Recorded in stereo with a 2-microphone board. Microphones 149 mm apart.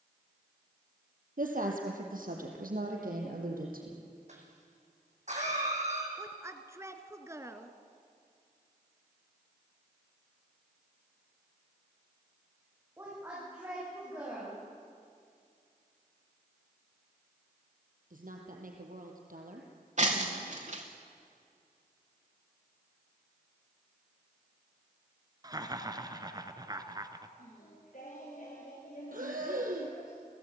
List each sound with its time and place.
1.4 s a woman speaking: 65° right (ahead or behind), 3 m; by 4.0 s 75° right (ahead or behind), 4 m
4.3 s a cough: 50° right (ahead or behind), 6 m
6.2 s a woman speaking: 20° right (ahead or behind), 1.6 m
13.0 s a woman speaking: 20° right (ahead or behind), 8.5 m
18.1 s a woman speaking: 65° right (ahead or behind), 3 m
20.0 s breaking glass: 55° right (ahead or behind), 4 m
25.4 s laughter: 25° right (ahead or behind), 1.4 m
27.4 s singing: 60° left (ahead or behind), 7 m
29.1 s breathing: 70° right (ahead or behind), 3 m